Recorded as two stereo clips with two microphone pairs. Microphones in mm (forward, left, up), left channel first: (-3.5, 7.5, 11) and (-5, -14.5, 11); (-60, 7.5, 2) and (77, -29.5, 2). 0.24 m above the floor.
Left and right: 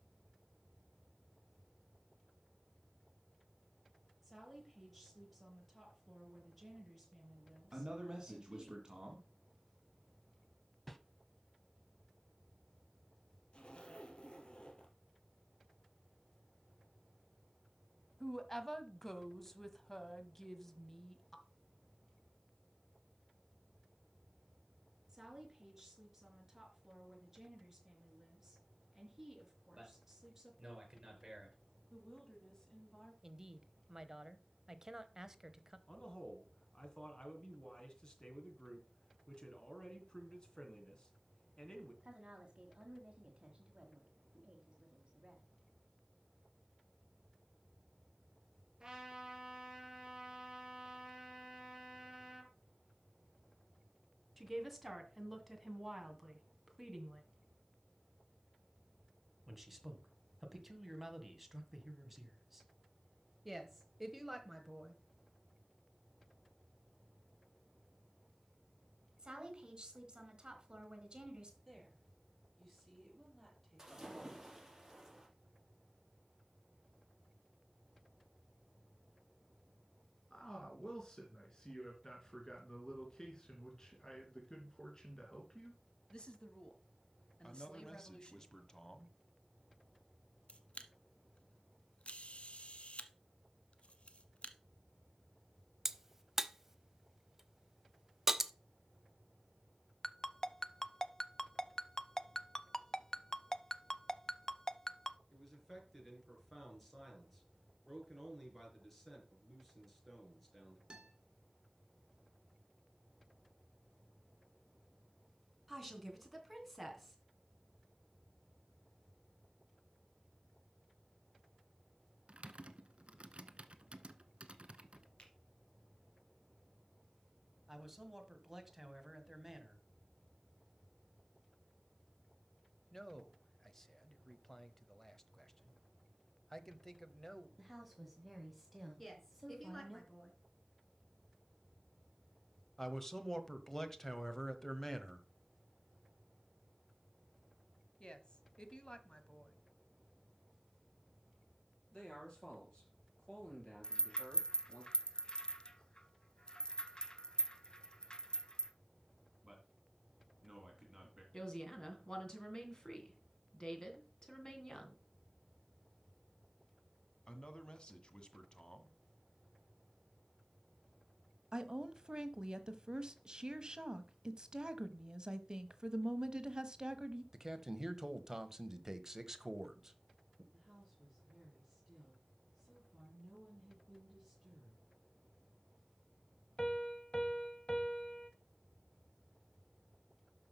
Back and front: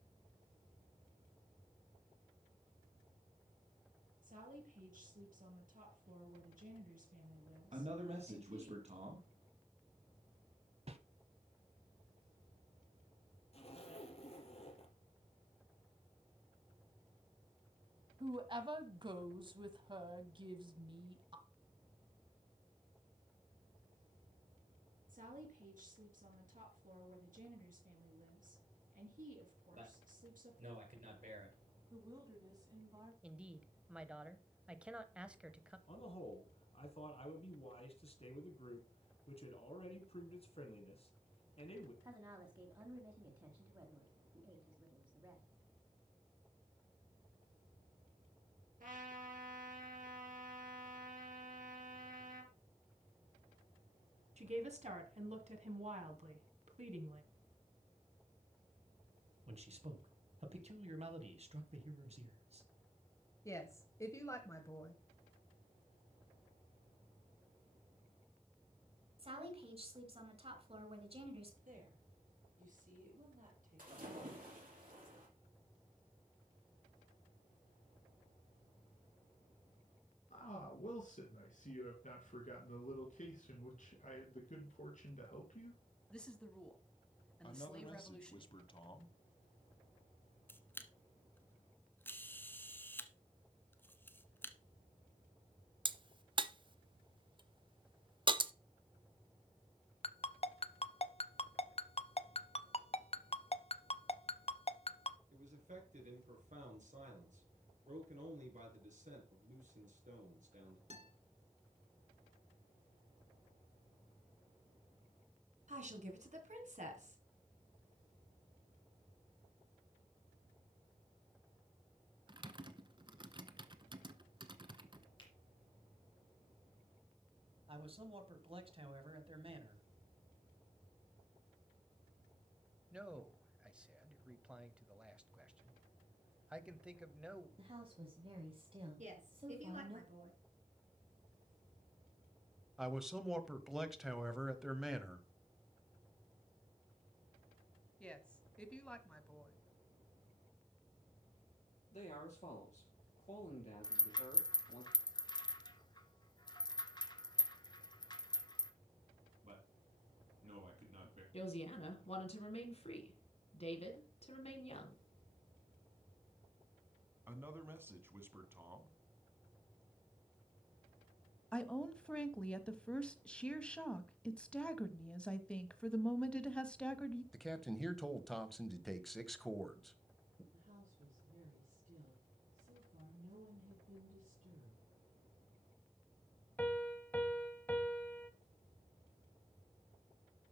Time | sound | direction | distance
4.2 | a woman speaking | 5° right | 6.5 m
7.7 | a man speaking | 45° right | 2.0 m
10.9 | a whoosh | 5° left | 0.9 m
13.5 | a zipper | 120° left | 1.9 m
18.2 | a woman speaking | 15° left | 1.2 m
25.1 | a woman speaking | 20° right | 4.5 m
29.7 | a man speaking | 35° right | 5 m
31.9 | a woman speaking | 30° left | 2 m
33.2 | a woman speaking | 85° right | 1.0 m
35.9 | a man speaking | 130° left | 2.5 m
42.0 | a woman speaking | 65° right | 1.8 m
48.8 | a trumpet | 30° right | 3.5 m
54.4 | a woman speaking | 5° right | 2.5 m
59.5 | a man speaking | 15° right | 2 m
63.5 | a woman speaking | straight behind | 1.2 m
69.2 | a woman speaking | 50° right | 3 m
71.7 | a woman speaking | 5° left | 6.5 m
73.8 | a splash | 25° right | 5 m
80.3 | a man speaking | 145° left | 2.5 m
86.1 | a man speaking | 85° left | 1.6 m
87.4 | a man speaking | 135° left | 1.3 m
90.5 | a camera shutter | 90° left | 1.0 m
95.8 | a crack | 30° right | 0.6 m
100.0 | a ringtone | 145° left | 0.5 m
105.3 | a man speaking | 5° left | 4.5 m
110.9 | a guitar | 50° right | 2.5 m
115.7 | a woman speaking | straight ahead | 3 m
122.3 | typing on a keyboard | 70° right | 0.8 m
125.2 | a finger snap | 115° left | 3.5 m
127.7 | a man speaking | 20° right | 1.9 m
132.9 | a man speaking | 55° left | 1.0 m
137.6 | a woman speaking | 5° right | 1.5 m
139.0 | a woman speaking | 10° left | 3.5 m
142.8 | a man speaking | 65° left | 1.2 m
148.0 | a woman speaking | 85° left | 1.3 m
151.9 | a man speaking | 130° left | 5.5 m
153.8 | a rattle | 115° left | 0.9 m
159.4 | a man speaking | 35° right | 2.5 m
161.3 | a woman speaking | 135° left | 2.5 m
167.3 | a man speaking | 55° left | 1.6 m
171.5 | a woman speaking | 115° right | 1.2 m
177.3 | a man speaking | 110° right | 1.0 m
180.5 | a woman speaking | straight ahead | 4 m
186.6 | a piano | 90° left | 1.2 m